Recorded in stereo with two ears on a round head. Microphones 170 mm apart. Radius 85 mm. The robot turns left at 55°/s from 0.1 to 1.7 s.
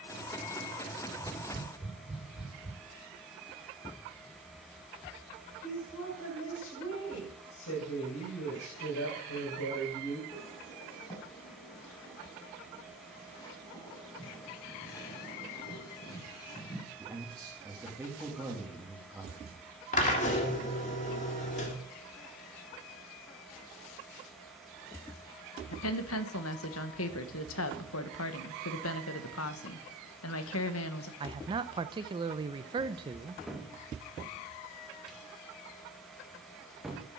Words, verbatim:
said Davy, who had stood up for a better view. Thanks as the faithful guardian of Carthage. He penned a pencil message on paper to the tub before departing, for the benefit of the posse, and my caravan was... I have not particularly referred to...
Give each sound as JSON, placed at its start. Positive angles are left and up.
{"t": 1.1, "sound": "tapping", "side_deg": 30, "distance_m": 4.0}
{"t": 5.6, "sound": "a woman speaking", "side_deg": 80, "distance_m": 8.0}
{"t": 10.3, "sound": "a bird", "side_deg": 25, "distance_m": 6.0}
{"t": 17.0, "sound": "a man speaking", "side_deg": -10, "distance_m": 2.5}
{"t": 19.9, "sound": "a drill", "side_deg": 40, "distance_m": 2.5}
{"t": 25.7, "sound": "a woman speaking", "side_deg": 80, "distance_m": 1.5}
{"t": 31.2, "sound": "a man speaking", "side_deg": -25, "distance_m": 0.9}
{"t": 33.2, "sound": "a cupboard door", "side_deg": 0, "distance_m": 2.0}